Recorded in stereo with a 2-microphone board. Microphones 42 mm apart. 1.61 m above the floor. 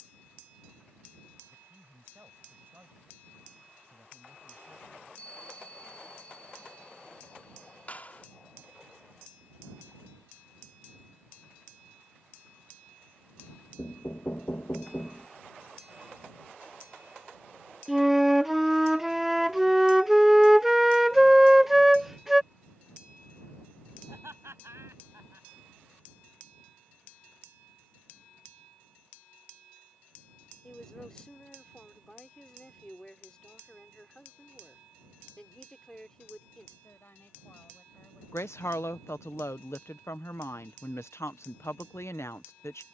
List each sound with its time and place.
1.5 s a man speaking: 60° right (ahead or behind)
4.9 s a chime: 25° left (ahead or behind)
7.9 s a clap: 35° left (ahead or behind)
13.8 s knocking: 50° left (ahead or behind)
17.9 s a flute: 5° right (ahead or behind)
24.1 s laughter: 80° right
30.6 s a woman speaking: 15° left (ahead or behind)
36.8 s a woman speaking: 50° left (ahead or behind)
38.3 s a woman speaking: 85° left